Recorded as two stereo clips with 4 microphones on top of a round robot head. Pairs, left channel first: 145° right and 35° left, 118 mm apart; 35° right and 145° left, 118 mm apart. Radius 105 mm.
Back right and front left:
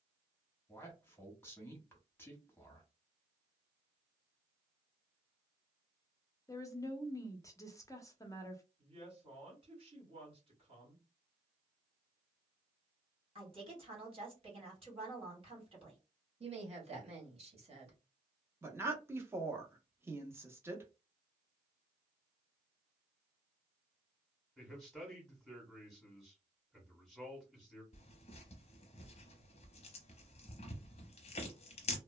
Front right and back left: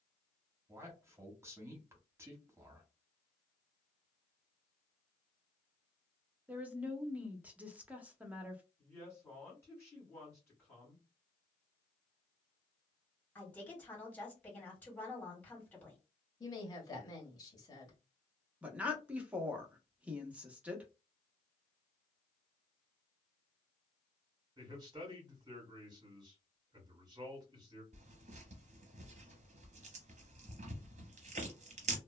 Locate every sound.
0.7 s a man speaking: 175° left, 1.2 m
6.5 s a woman speaking: 150° right, 0.8 m
8.8 s a woman speaking: 30° left, 1.6 m
13.3 s a woman speaking: 40° left, 1.8 m
16.4 s a woman speaking: 20° left, 1.3 m
18.6 s a woman speaking: 80° left, 1.0 m
24.6 s a man speaking: 125° left, 1.4 m
27.9 s tearing paper: 175° left, 0.6 m